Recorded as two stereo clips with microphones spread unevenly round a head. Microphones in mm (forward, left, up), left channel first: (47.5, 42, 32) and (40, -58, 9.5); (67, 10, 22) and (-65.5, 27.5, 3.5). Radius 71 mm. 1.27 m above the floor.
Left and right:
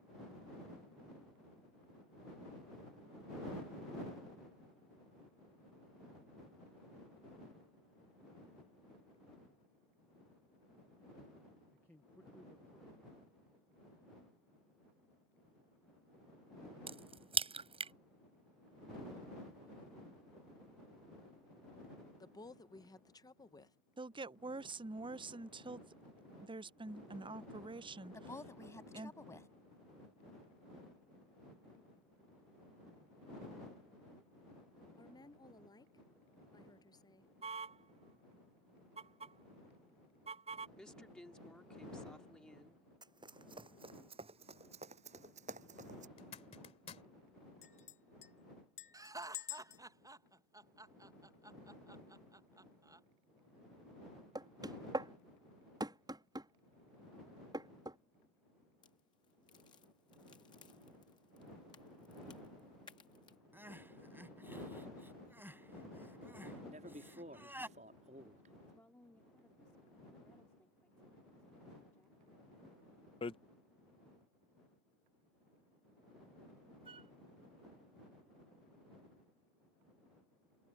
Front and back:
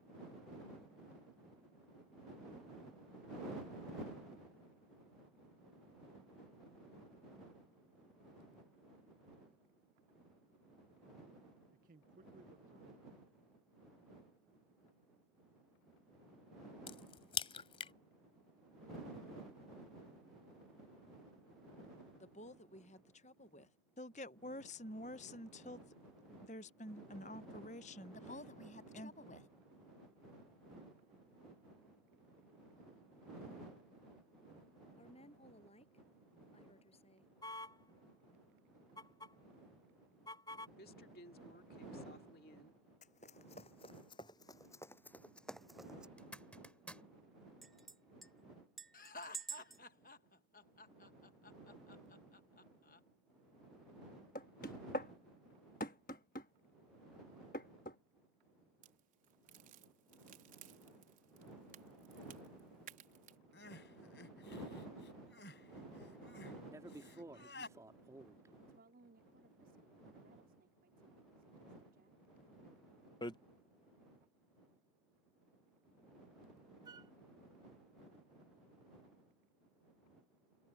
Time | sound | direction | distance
11.7 | a man speaking | 165° left | ?
16.9 | a crack | 60° right | ?
22.2 | a woman speaking | 30° left | ?
24.0 | a woman speaking | 50° right | ?
28.1 | a woman speaking | 25° left | ?
35.0 | a woman speaking | 35° left | ?
37.4 | a car horn | 70° right | ?
40.8 | a woman speaking | 5° left | ?
43.0 | running footsteps | 45° right | ?
46.2 | a zipper | 70° left | ?
47.6 | a clink | 80° left | ?
48.9 | laughter | 40° right | ?
54.4 | knocking | 45° right | ?
58.8 | a crack | 150° left | ?
63.5 | crying | 20° right | ?
66.7 | a man speaking | 115° right | ?
68.7 | a woman speaking | 165° left | ?
73.2 | hammering | 50° left | ?
76.8 | a flute | 125° right | ?